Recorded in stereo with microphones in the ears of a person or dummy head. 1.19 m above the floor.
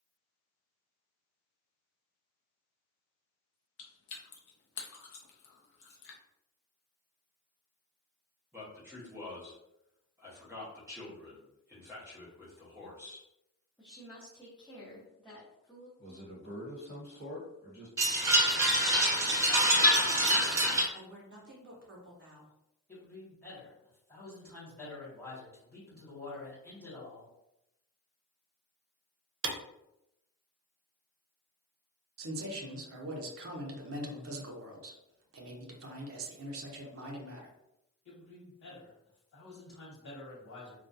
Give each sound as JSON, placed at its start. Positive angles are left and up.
{"t": 3.8, "sound": "chewing", "side_deg": 50, "distance_m": 0.5}
{"t": 8.5, "sound": "a man speaking", "side_deg": -10, "distance_m": 0.9}
{"t": 13.8, "sound": "a woman speaking", "side_deg": 0, "distance_m": 0.8}
{"t": 16.0, "sound": "a man speaking", "side_deg": 50, "distance_m": 1.2}
{"t": 18.0, "sound": "a chime", "side_deg": -10, "distance_m": 0.5}
{"t": 20.9, "sound": "a woman speaking", "side_deg": -60, "distance_m": 0.8}
{"t": 22.9, "sound": "a man speaking", "side_deg": 10, "distance_m": 1.4}
{"t": 29.4, "sound": "a clap", "side_deg": -60, "distance_m": 0.6}
{"t": 32.2, "sound": "a man speaking", "side_deg": -55, "distance_m": 0.5}
{"t": 38.0, "sound": "a man speaking", "side_deg": 60, "distance_m": 1.2}